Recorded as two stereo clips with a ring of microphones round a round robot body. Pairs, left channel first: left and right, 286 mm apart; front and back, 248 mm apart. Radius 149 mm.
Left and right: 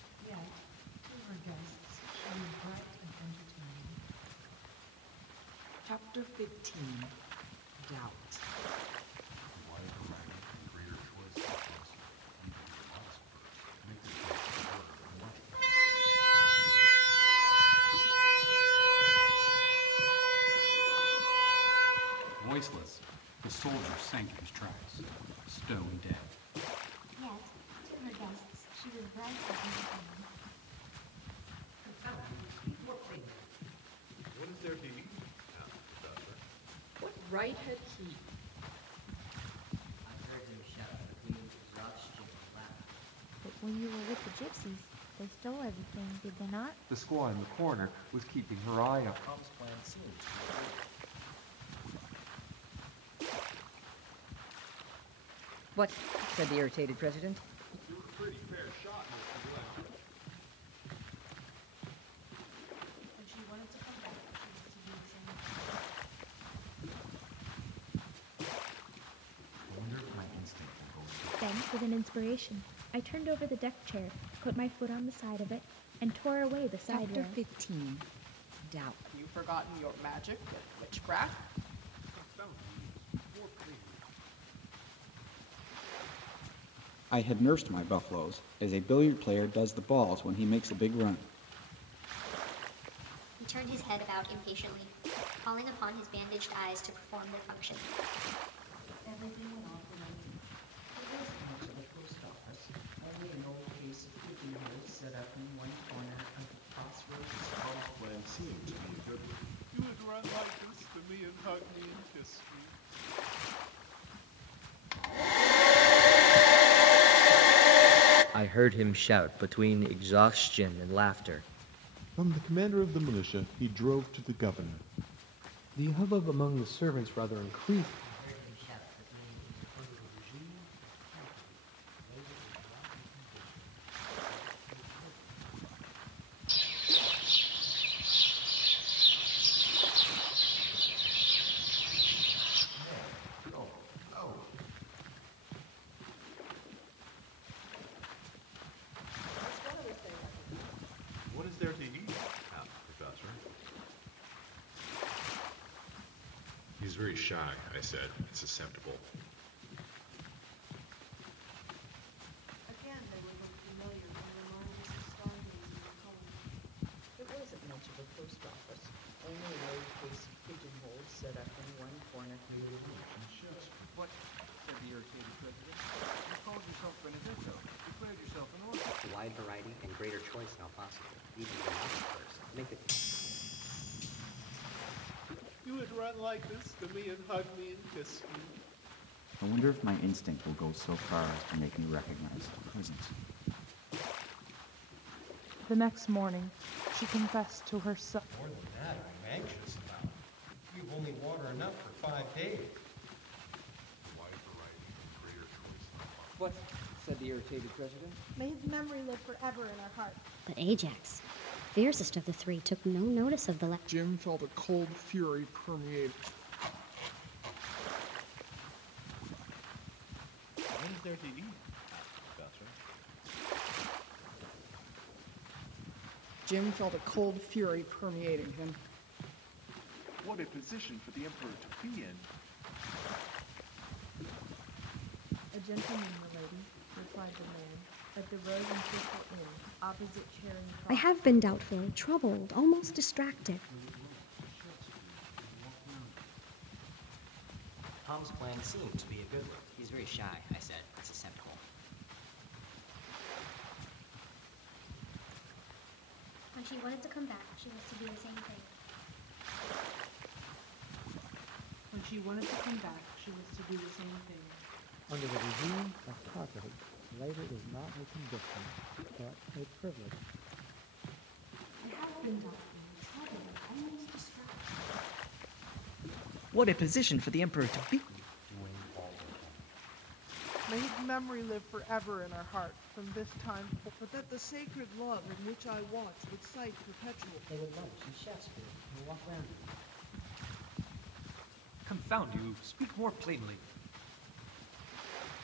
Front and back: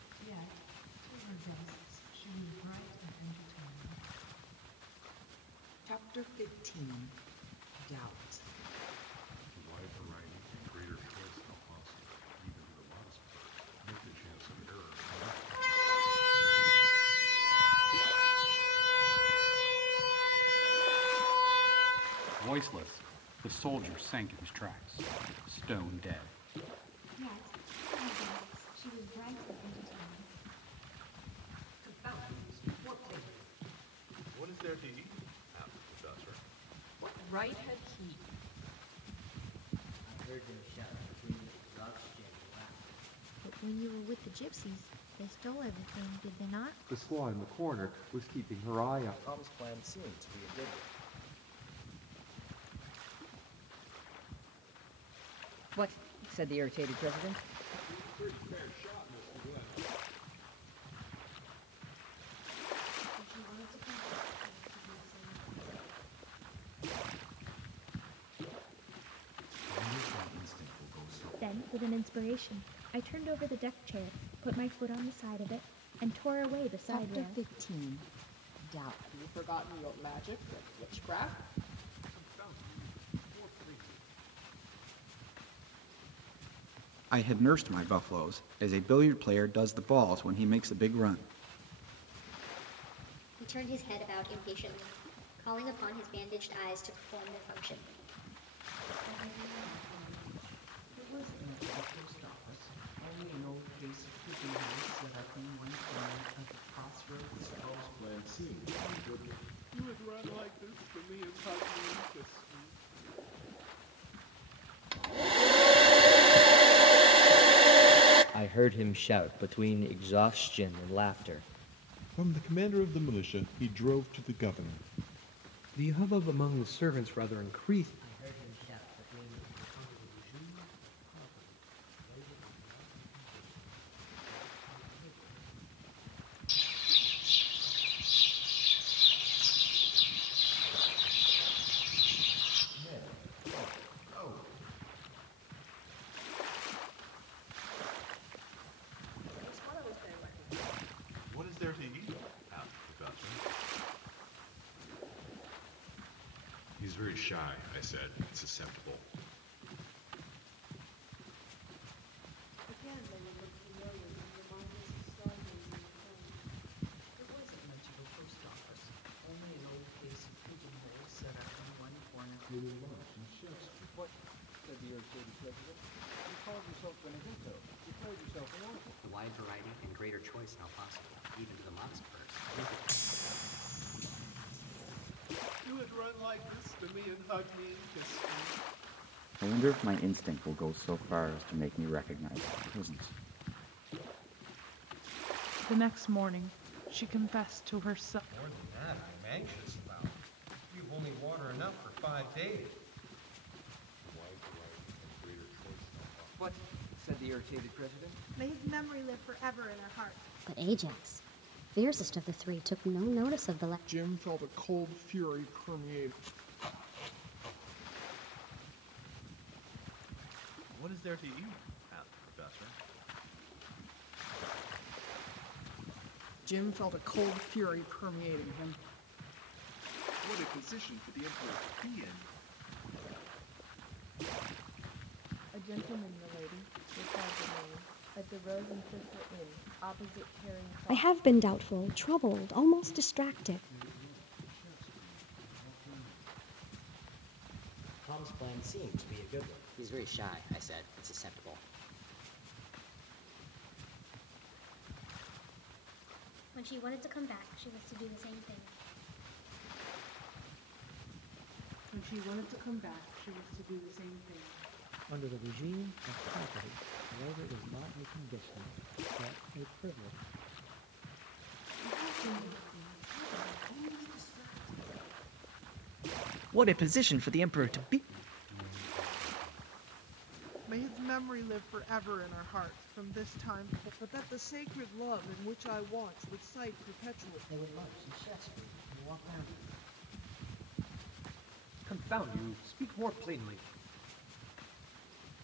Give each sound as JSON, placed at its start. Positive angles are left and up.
{"t": 0.2, "sound": "a woman speaking", "azimuth_deg": -45, "distance_m": 4.5}
{"t": 5.9, "sound": "a woman speaking", "azimuth_deg": -45, "distance_m": 2.5}
{"t": 9.6, "sound": "a man speaking", "azimuth_deg": -125, "distance_m": 5.0}
{"t": 15.5, "sound": "a siren", "azimuth_deg": -45, "distance_m": 6.0}
{"t": 22.4, "sound": "a man speaking", "azimuth_deg": 95, "distance_m": 1.7}
{"t": 27.2, "sound": "a woman speaking", "azimuth_deg": -80, "distance_m": 5.5}
{"t": 31.8, "sound": "a man speaking", "azimuth_deg": -145, "distance_m": 9.0}
{"t": 34.3, "sound": "a man speaking", "azimuth_deg": 150, "distance_m": 3.0}
{"t": 37.0, "sound": "a woman speaking", "azimuth_deg": -35, "distance_m": 2.5}
{"t": 40.0, "sound": "a man speaking", "azimuth_deg": -80, "distance_m": 8.5}
{"t": 43.4, "sound": "a woman speaking", "azimuth_deg": 10, "distance_m": 0.8}
{"t": 46.9, "sound": "a woman speaking", "azimuth_deg": -95, "distance_m": 1.3}
{"t": 49.2, "sound": "a man speaking", "azimuth_deg": 80, "distance_m": 1.3}
{"t": 55.8, "sound": "a man speaking", "azimuth_deg": -135, "distance_m": 0.6}
{"t": 57.9, "sound": "a man speaking", "azimuth_deg": -60, "distance_m": 2.0}
{"t": 63.2, "sound": "a woman speaking", "azimuth_deg": -105, "distance_m": 5.5}
{"t": 69.7, "sound": "a man speaking", "azimuth_deg": -130, "distance_m": 5.0}
{"t": 71.4, "sound": "a woman speaking", "azimuth_deg": -140, "distance_m": 0.6}
{"t": 76.9, "sound": "a woman speaking", "azimuth_deg": -60, "distance_m": 0.7}
{"t": 79.0, "sound": "a woman speaking", "azimuth_deg": -75, "distance_m": 1.7}
{"t": 82.1, "sound": "a man speaking", "azimuth_deg": -40, "distance_m": 1.9}
{"t": 87.1, "sound": "a man speaking", "azimuth_deg": 160, "distance_m": 0.7}
{"t": 93.4, "sound": "a woman speaking", "azimuth_deg": -65, "distance_m": 3.0}
{"t": 99.0, "sound": "a woman speaking", "azimuth_deg": 170, "distance_m": 7.0}
{"t": 101.0, "sound": "a woman speaking", "azimuth_deg": -135, "distance_m": 6.5}
{"t": 107.6, "sound": "a man speaking", "azimuth_deg": -55, "distance_m": 8.0}
{"t": 109.7, "sound": "a man speaking", "azimuth_deg": -85, "distance_m": 1.5}
{"t": 114.9, "sound": "a hair dryer", "azimuth_deg": 110, "distance_m": 1.1}
{"t": 118.3, "sound": "a man speaking", "azimuth_deg": -55, "distance_m": 0.7}
{"t": 122.2, "sound": "a man speaking", "azimuth_deg": -30, "distance_m": 0.7}
{"t": 125.8, "sound": "a man speaking", "azimuth_deg": 20, "distance_m": 0.9}
{"t": 128.0, "sound": "a man speaking", "azimuth_deg": -115, "distance_m": 6.5}
{"t": 129.7, "sound": "a man speaking", "azimuth_deg": -50, "distance_m": 4.5}
{"t": 136.5, "sound": "a bird", "azimuth_deg": -5, "distance_m": 4.5}
{"t": 142.8, "sound": "a man speaking", "azimuth_deg": -100, "distance_m": 4.5}
{"t": 149.4, "sound": "a woman speaking", "azimuth_deg": 160, "distance_m": 4.0}
{"t": 151.3, "sound": "a man speaking", "azimuth_deg": -140, "distance_m": 2.5}
{"t": 156.8, "sound": "a man speaking", "azimuth_deg": -40, "distance_m": 2.5}
{"t": 162.7, "sound": "a woman speaking", "azimuth_deg": -80, "distance_m": 4.0}
{"t": 167.2, "sound": "a woman speaking", "azimuth_deg": 0, "distance_m": 3.0}
{"t": 172.5, "sound": "a man speaking", "azimuth_deg": -100, "distance_m": 8.5}
{"t": 173.9, "sound": "a man speaking", "azimuth_deg": -70, "distance_m": 1.8}
{"t": 179.0, "sound": "a man speaking", "azimuth_deg": -5, "distance_m": 2.5}
{"t": 182.9, "sound": "a chime", "azimuth_deg": 70, "distance_m": 0.8}
{"t": 185.7, "sound": "a man speaking", "azimuth_deg": 180, "distance_m": 2.5}
{"t": 189.4, "sound": "a man speaking", "azimuth_deg": 95, "distance_m": 0.9}
{"t": 195.7, "sound": "a woman speaking", "azimuth_deg": -165, "distance_m": 0.6}
{"t": 198.3, "sound": "a man speaking", "azimuth_deg": 155, "distance_m": 4.5}
{"t": 204.0, "sound": "a man speaking", "azimuth_deg": -75, "distance_m": 3.5}
{"t": 206.4, "sound": "a man speaking", "azimuth_deg": -160, "distance_m": 1.7}
{"t": 208.4, "sound": "a woman speaking", "azimuth_deg": -160, "distance_m": 1.6}
{"t": 210.5, "sound": "a woman speaking", "azimuth_deg": -125, "distance_m": 0.6}
{"t": 213.9, "sound": "a woman speaking", "azimuth_deg": -135, "distance_m": 0.7}
{"t": 216.2, "sound": "tape being pulled", "azimuth_deg": -90, "distance_m": 3.5}
{"t": 220.8, "sound": "a man speaking", "azimuth_deg": 150, "distance_m": 1.3}
{"t": 226.5, "sound": "a woman speaking", "azimuth_deg": -30, "distance_m": 0.9}
{"t": 230.2, "sound": "a man speaking", "azimuth_deg": 5, "distance_m": 1.8}
{"t": 235.5, "sound": "a woman speaking", "azimuth_deg": -100, "distance_m": 1.1}
{"t": 240.9, "sound": "a woman speaking", "azimuth_deg": 55, "distance_m": 0.5}
{"t": 243.7, "sound": "a man speaking", "azimuth_deg": -60, "distance_m": 6.5}
{"t": 248.1, "sound": "a man speaking", "azimuth_deg": -65, "distance_m": 3.5}
{"t": 249.8, "sound": "a man speaking", "azimuth_deg": 105, "distance_m": 1.4}
{"t": 256.6, "sound": "a woman speaking", "azimuth_deg": 35, "distance_m": 1.7}
{"t": 261.9, "sound": "a woman speaking", "azimuth_deg": -120, "distance_m": 1.6}
{"t": 265.1, "sound": "a man speaking", "azimuth_deg": -165, "distance_m": 0.8}
{"t": 271.8, "sound": "a woman speaking", "azimuth_deg": -55, "distance_m": 6.5}
{"t": 276.5, "sound": "a man speaking", "azimuth_deg": 140, "distance_m": 0.5}
{"t": 278.1, "sound": "a man speaking", "azimuth_deg": 165, "distance_m": 4.0}
{"t": 280.7, "sound": "a woman speaking", "azimuth_deg": 175, "distance_m": 0.6}
{"t": 284.0, "sound": "a woman speaking", "azimuth_deg": 40, "distance_m": 1.1}
{"t": 287.5, "sound": "a man speaking", "azimuth_deg": -160, "distance_m": 5.5}
{"t": 291.9, "sound": "a man speaking", "azimuth_deg": -100, "distance_m": 1.7}